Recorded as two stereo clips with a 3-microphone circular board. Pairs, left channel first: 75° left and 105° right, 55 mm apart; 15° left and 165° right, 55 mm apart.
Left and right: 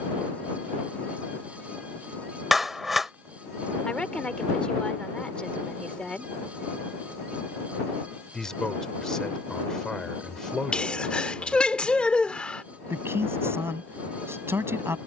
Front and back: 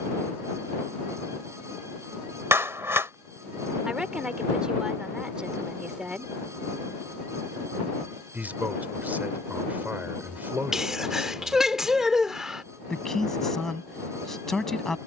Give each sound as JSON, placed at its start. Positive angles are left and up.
{"t": 2.5, "sound": "a clap", "azimuth_deg": 170}
{"t": 3.9, "sound": "a woman speaking", "azimuth_deg": 135}
{"t": 8.3, "sound": "a man speaking", "azimuth_deg": 150}
{"t": 10.7, "sound": "a sneeze", "azimuth_deg": 125}
{"t": 12.9, "sound": "a man speaking", "azimuth_deg": -70}